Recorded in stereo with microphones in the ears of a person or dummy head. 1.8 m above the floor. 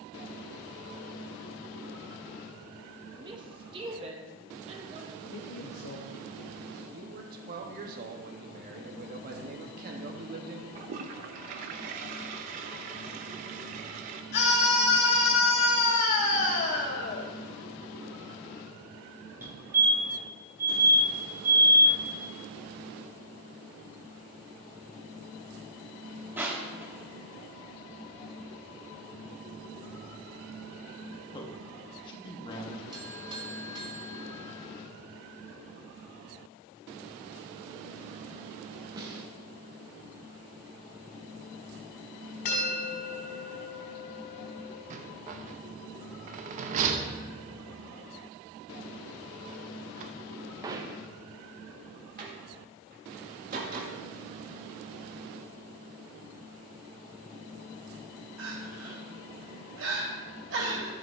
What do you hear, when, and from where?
3.2 s a woman speaking: 25° right (ahead or behind), 0.8 m; by 5.1 s 40° right (ahead or behind), 2.5 m
5.2 s a man speaking: 50° left (ahead or behind), 0.8 m
6.9 s a man speaking: 50° right (ahead or behind), 1.2 m
10.8 s a toilet flushing: 35° right (ahead or behind), 0.5 m
14.3 s a scream: 55° left (ahead or behind), 2 m
19.4 s a fire alarm: 15° right (ahead or behind), 3.5 m
26.4 s crushing: 10° right (ahead or behind), 1.3 m
31.3 s a man speaking: 25° left (ahead or behind), 1.4 m
32.9 s a buzzer: 25° right (ahead or behind), 3 m
39.0 s a snare drum: 20° right (ahead or behind), 0.8 m
42.5 s a bell: 45° left (ahead or behind), 4 m
44.9 s a rattle: 45° right (ahead or behind), 0.9 m
50.6 s hammering: 25° right (ahead or behind), 0.9 m
52.2 s a door slam: 50° right (ahead or behind), 1.9 m
58.4 s crying: 80° right, 4 m